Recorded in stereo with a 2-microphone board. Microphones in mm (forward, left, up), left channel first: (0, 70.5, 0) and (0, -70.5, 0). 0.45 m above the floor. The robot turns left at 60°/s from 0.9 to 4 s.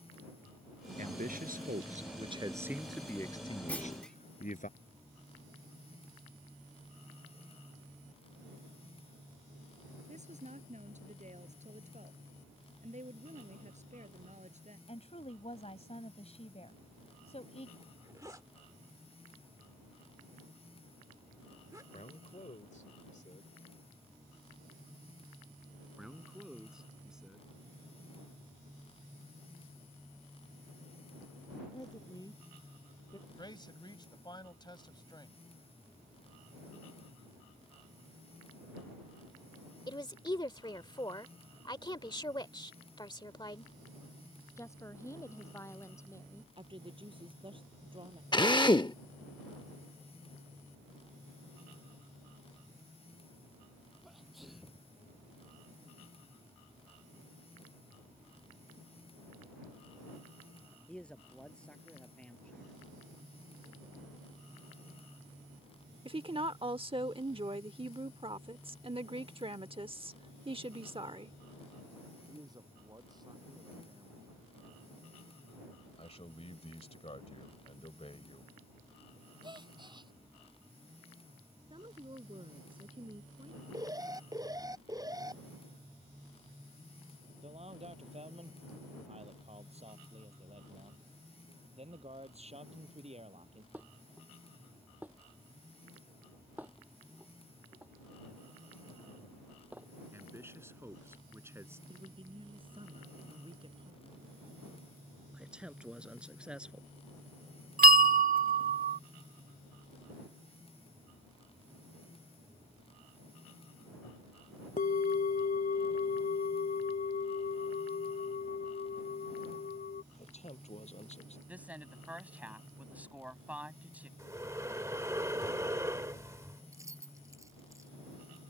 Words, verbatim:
Ambitious hopes, which had seemed to be extinguished, revived. This was not known to the Dales till the twelfth, and they would willingly have spared the knowledge then. And truly was I son of the she-bear, so equal. Brown clothes, he said. Brown clothes, he said. Repeatedly, Grace had reached the final test of strength. It was either three or four. I can't be sure which, Darcy replied. Jasper handed his violin to Mary after the juices thus drawn out. He is a bloodsucker and a vampire. If he cannot also enjoy the Hebrew prophets and the Greek dramatists, he should be sorry. He is a bloodsucker and a vampire. I shall leave these to guard you and obey you. Some of your words are to me quite... So long, Doctor Feldman, Isla called softly as they let him off. Then the guards shoved him through the airlock. Ambitious hopes, which had... It would be nearly summer when we get home. My attempt was unsuccessful. Was unsuccessful. This ended the first half with a score of five to two.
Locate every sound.
1.0 s a man speaking: 65° right; by 4.7 s 115° left
3.7 s a clunk: 10° left (ahead or behind); by 4.2 s 5° left (ahead or behind)
10.1 s a woman speaking: 55° right (ahead or behind)
14.9 s a woman speaking: 50° left (ahead or behind)
17.8 s a zipper: 25° right (ahead or behind)
21.9 s a man speaking: 55° left (ahead or behind)
26.0 s a man speaking: 5° right (ahead or behind)
31.7 s a woman speaking: 25° left (ahead or behind)
33.3 s a man speaking: 30° left (ahead or behind)
39.9 s a woman speaking: 30° left (ahead or behind)
44.6 s a woman speaking: 20° left (ahead or behind)
46.6 s a woman speaking: 35° right (ahead or behind)
48.3 s a drill: 35° left (ahead or behind)
54.0 s a sneeze: centre (ahead or behind)
60.9 s a man speaking: 5° left (ahead or behind)
66.0 s a woman speaking: 40° right (ahead or behind)
72.3 s a man speaking: 30° right (ahead or behind)
76.0 s a man speaking: 45° left (ahead or behind)
79.4 s a gasp: 30° right (ahead or behind)
81.7 s a woman speaking: 40° right (ahead or behind)
83.7 s an alarm: 25° right (ahead or behind)
87.4 s a man speaking: 45° right (ahead or behind)
93.7 s dishes clattering: 10° right (ahead or behind)
100.1 s a man speaking: 15° right (ahead or behind)
101.9 s a man speaking: 40° right (ahead or behind)
105.3 s a man speaking: 5° right (ahead or behind)
107.8 s a bell: 85° right
114.8 s a bell: 60° left (ahead or behind)
120.1 s a man speaking: 50° left (ahead or behind)
121.5 s a woman speaking: 10° right (ahead or behind)
124.2 s breathing: 20° right (ahead or behind)
126.7 s keys jangling: 20° right (ahead or behind)